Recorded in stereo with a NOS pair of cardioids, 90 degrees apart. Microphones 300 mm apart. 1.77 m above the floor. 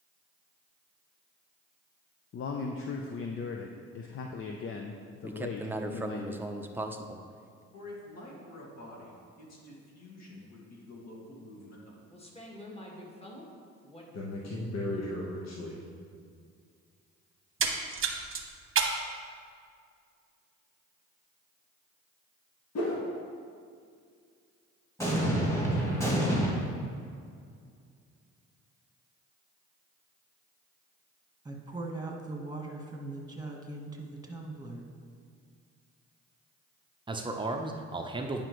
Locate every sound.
2.3 s a man speaking: 45° left, 0.6 m
5.2 s a man speaking: 5° right, 0.6 m
7.7 s a man speaking: 60° left, 2 m
12.1 s a woman speaking: 20° left, 1.7 m
14.1 s a man speaking: 60° left, 1.2 m
17.6 s a splash: 45° right, 0.9 m
22.8 s a whoosh: 60° left, 1.6 m
25.0 s an explosion: 10° left, 1.9 m
31.4 s a woman speaking: 15° right, 1.3 m
37.1 s a man speaking: 15° right, 0.6 m